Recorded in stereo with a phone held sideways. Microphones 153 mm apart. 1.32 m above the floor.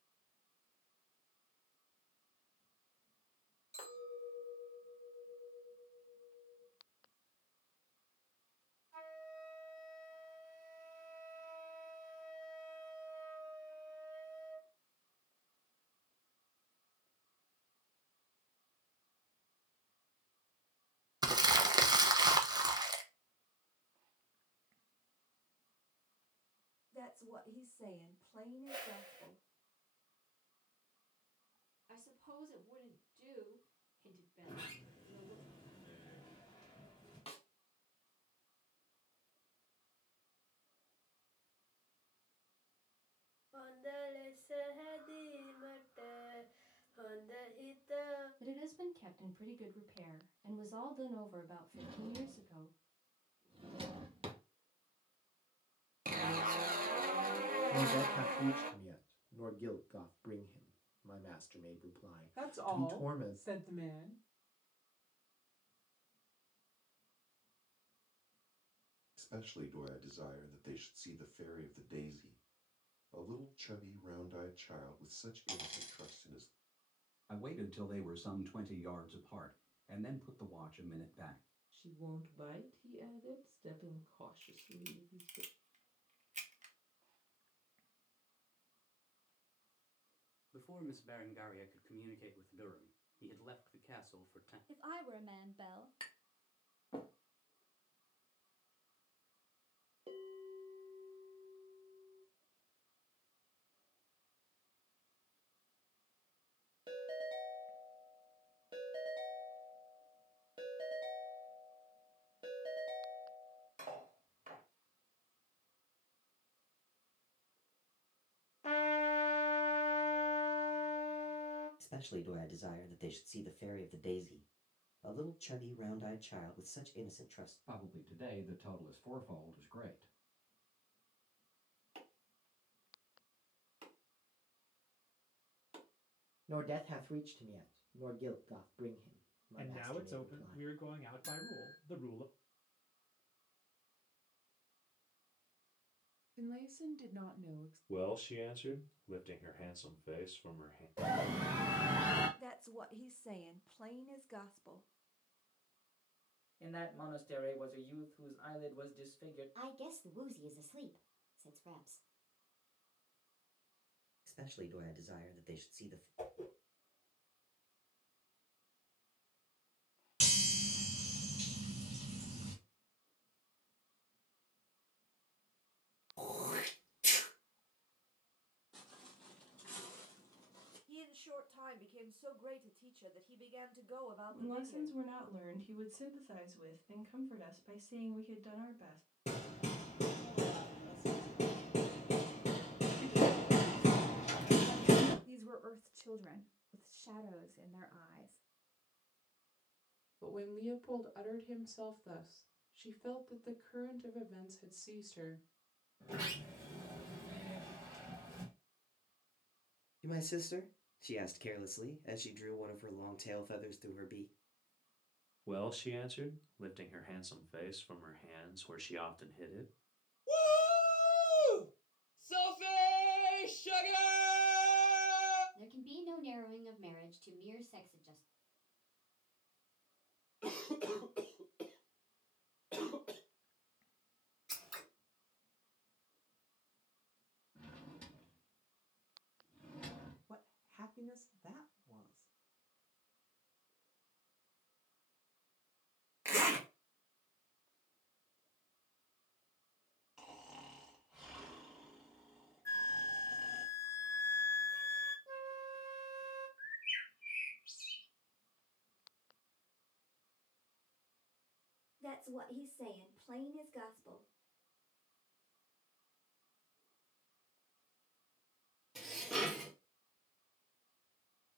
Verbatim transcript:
That's what he's saying, plain as gospel. I suppose it wouldn't do, hinted Bella. But it has been kept in pretty good repair, and was all done over about fifteen years ago. Nor death hath reached him yet, nor guilt doth bring him, my master made reply. That's all, torment... said the man. Especially do I desire that they should see the Fairy of the Daisy, a little chubby, round-eyed child with such innocent trust in his... I waited till they were some twenty yards apart, and then put the watch a minute back. She won't bite, he added, stepping cautiously with his foot. Before Miss Berengaria could communicate with Durham, he had left the castle for ten... If I were a man, Belle... Especially do I desire that they should see the Fairy of the Daisy, a little chubby, round-eyed child with such innocent trust. Probably today the total is fourfold as great. Nor death hath reached him yet, nor guilt doth bring him. My and now it's open. Reply. We are going out by rule, the rule of... Finlayson did not know... Ex- well, she answered, lifting her handsome face from her hand. That's what he's saying, plain as gospel. In that monastery was a youth whose eyelid was disfigured. I guess the woozy is asleep, said Scraps. Especially do I desire that they should see the... F- He in short time became so great a teacher that he began to go about the When lessons vineyard. Were not learned, he would sympathize with and comfort us by saying we had done our best. These were Earth children, with shadows in their eyes. But when Leopold uttered himself thus, she felt that the current of events had seized her. You my sister? She asked carelessly, as she drew one of her long tail feathers through her beak. Well, she answered, lifting her handsome face from her hands where she often hid it. Woo! Sophie! Sugar! There can be no narrowing of marriage to mere sex adjustment. What happiness that was. That's what he's saying, plain as gospel.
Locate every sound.
3.7 s a clink: 50° right (ahead or behind), 1.6 m
8.9 s a flute: 10° left (ahead or behind), 1.9 m
21.2 s crumpling: 25° right (ahead or behind), 0.5 m
26.9 s a woman speaking: 15° left (ahead or behind), 1.3 m
28.7 s a whoosh: 25° right (ahead or behind), 0.9 m
31.9 s a woman speaking: 65° right (ahead or behind), 1.2 m
34.4 s a sliding door: 25° left (ahead or behind), 1.1 m
37.3 s a snare drum: 40° left (ahead or behind), 0.6 m
43.5 s singing: 5° right (ahead or behind), 1.6 m
48.4 s a woman speaking: 25° right (ahead or behind), 1.5 m
51.7 s a drawer: 35° right (ahead or behind), 0.7 m
56.0 s a zipper: 65° right (ahead or behind), 0.8 m
57.7 s a man speaking: 15° left (ahead or behind), 1.1 m
62.4 s a woman speaking: 15° right (ahead or behind), 1.3 m
69.2 s a man speaking: 35° right (ahead or behind), 1.5 m
75.5 s a dropped coin: 35° left (ahead or behind), 1.3 m
77.3 s a man speaking: centre (ahead or behind), 1.4 m
81.7 s a woman speaking: 40° right (ahead or behind), 0.8 m
84.4 s a camera shutter: 50° right (ahead or behind), 0.6 m
90.5 s a man speaking: 20° left (ahead or behind), 1.0 m
94.7 s a woman speaking: 35° right (ahead or behind), 0.5 m
96.0 s tapping: 35° left (ahead or behind), 0.7 m
100.1 s a bell: 40° right (ahead or behind), 0.9 m
106.9 s a ringtone: 30° right (ahead or behind), 1.2 m
113.8 s cutlery clinking: 60° right (ahead or behind), 1.2 m
118.6 s a trumpet: 45° left (ahead or behind), 0.7 m
121.8 s a man speaking: 45° left (ahead or behind), 0.9 m
127.7 s a man speaking: 10° right (ahead or behind), 1.8 m
131.9 s chopping: 40° right (ahead or behind), 1.5 m
136.5 s a man speaking: 40° right (ahead or behind), 0.8 m
139.6 s a man speaking: 35° left (ahead or behind), 0.7 m
141.2 s a buzzer: 10° left (ahead or behind), 2 m
146.4 s a woman speaking: 75° right (ahead or behind), 0.6 m
147.9 s a man speaking: 60° left (ahead or behind), 0.8 m
151.0 s a scream: 25° right (ahead or behind), 1.6 m
152.4 s a woman speaking: 5° left (ahead or behind), 0.5 m
156.6 s a man speaking: 10° left (ahead or behind), 1.8 m
159.6 s a woman speaking: 45° right (ahead or behind), 0.8 m
164.3 s a man speaking: 85° right, 1.1 m
166.2 s a whoosh: 50° left (ahead or behind), 0.9 m
170.2 s a chime: 45° right (ahead or behind), 2.5 m
176.2 s throat clearing: 55° left (ahead or behind), 1.0 m
178.7 s footsteps: centre (ahead or behind), 1.7 m; by 180.8 s 30° left (ahead or behind), 1.4 m
180.9 s a woman speaking: 35° right (ahead or behind), 0.9 m
184.3 s a woman speaking: 45° right (ahead or behind), 1.5 m
189.3 s hammering: 50° left (ahead or behind), 0.8 m
195.2 s a woman speaking: 15° right (ahead or behind), 0.7 m
200.2 s a woman speaking: centre (ahead or behind), 1.6 m
206.0 s a sliding door: 20° right (ahead or behind), 1.3 m
210.0 s a man speaking: 75° left (ahead or behind), 0.6 m
215.5 s a man speaking: centre (ahead or behind), 0.8 m
220.3 s a shout: 60° left (ahead or behind), 0.7 m
225.6 s a woman speaking: 40° right (ahead or behind), 1.7 m
230.4 s a cough: 10° left (ahead or behind), 1.2 m
234.5 s scissors: centre (ahead or behind), 1.5 m
237.6 s a drawer: 5° left (ahead or behind), 1.2 m
240.3 s a woman speaking: 15° right (ahead or behind), 0.9 m
246.2 s a zipper: 15° right (ahead or behind), 1.1 m
250.2 s snoring: 5° right (ahead or behind), 1.2 m
252.7 s a flute: 20° left (ahead or behind), 0.5 m
255.3 s a flute: 20° right (ahead or behind), 1.0 m
256.6 s a bird: 70° left (ahead or behind), 0.8 m
262.0 s a woman speaking: 5° right (ahead or behind), 1.6 m
268.9 s dishes clattering: centre (ahead or behind), 1.2 m